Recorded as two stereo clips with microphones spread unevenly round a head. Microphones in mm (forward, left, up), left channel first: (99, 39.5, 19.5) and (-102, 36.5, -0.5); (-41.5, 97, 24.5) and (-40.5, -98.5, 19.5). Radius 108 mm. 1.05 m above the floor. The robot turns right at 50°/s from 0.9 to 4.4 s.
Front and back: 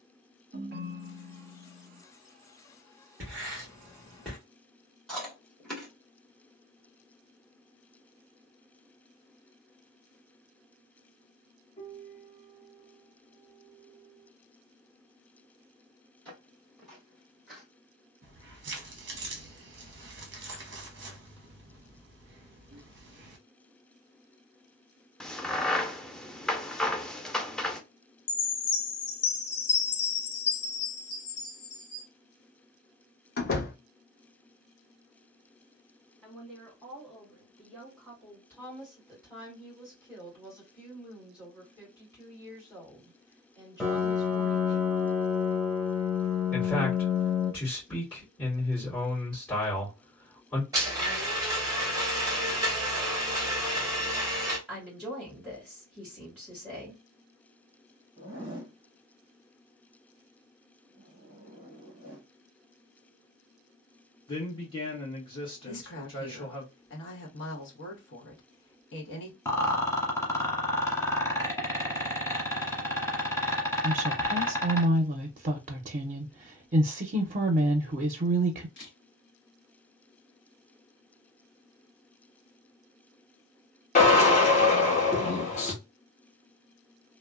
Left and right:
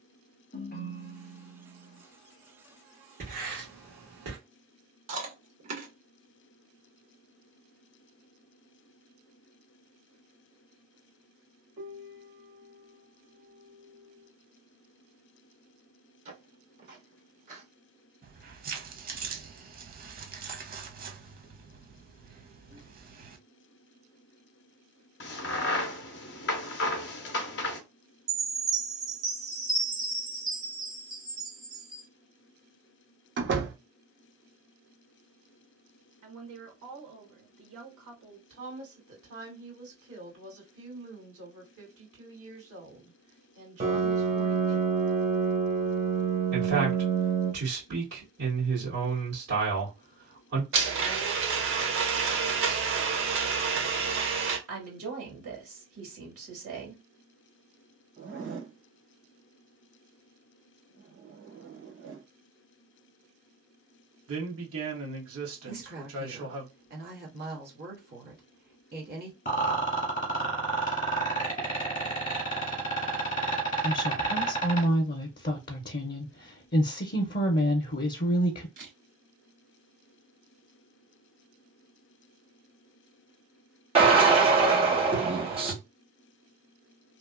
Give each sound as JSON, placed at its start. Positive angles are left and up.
{"t": 0.5, "sound": "a ringtone", "azimuth_deg": 135, "distance_m": 1.0}
{"t": 3.2, "sound": "writing", "azimuth_deg": -140, "distance_m": 1.4}
{"t": 5.1, "sound": "chewing", "azimuth_deg": -85, "distance_m": 1.2}
{"t": 11.8, "sound": "a piano", "azimuth_deg": -55, "distance_m": 1.1}
{"t": 16.2, "sound": "footsteps", "azimuth_deg": -80, "distance_m": 1.8}
{"t": 18.2, "sound": "keys jangling", "azimuth_deg": -135, "distance_m": 0.7}
{"t": 25.2, "sound": "a crack", "azimuth_deg": 85, "distance_m": 0.5}
{"t": 28.3, "sound": "a chime", "azimuth_deg": -15, "distance_m": 0.9}
{"t": 33.4, "sound": "a door slam", "azimuth_deg": -50, "distance_m": 0.6}
{"t": 36.2, "sound": "a woman speaking", "azimuth_deg": -90, "distance_m": 1.2}
{"t": 38.5, "sound": "a woman speaking", "azimuth_deg": -75, "distance_m": 1.9}
{"t": 43.8, "sound": "a piano", "azimuth_deg": -80, "distance_m": 0.9}
{"t": 46.5, "sound": "a man speaking", "azimuth_deg": -70, "distance_m": 1.7}
{"t": 50.7, "sound": "a blender", "azimuth_deg": -100, "distance_m": 0.9}
{"t": 54.7, "sound": "a woman speaking", "azimuth_deg": -90, "distance_m": 1.7}
{"t": 58.2, "sound": "a zipper", "azimuth_deg": -105, "distance_m": 1.2}
{"t": 64.3, "sound": "a man speaking", "azimuth_deg": -70, "distance_m": 1.1}
{"t": 65.7, "sound": "a woman speaking", "azimuth_deg": -40, "distance_m": 1.1}
{"t": 69.5, "sound": "a rattle", "azimuth_deg": 65, "distance_m": 1.1}
{"t": 73.8, "sound": "a woman speaking", "azimuth_deg": 135, "distance_m": 0.5}
{"t": 78.8, "sound": "a camera shutter", "azimuth_deg": -45, "distance_m": 1.5}
{"t": 84.0, "sound": "a drill", "azimuth_deg": -45, "distance_m": 0.8}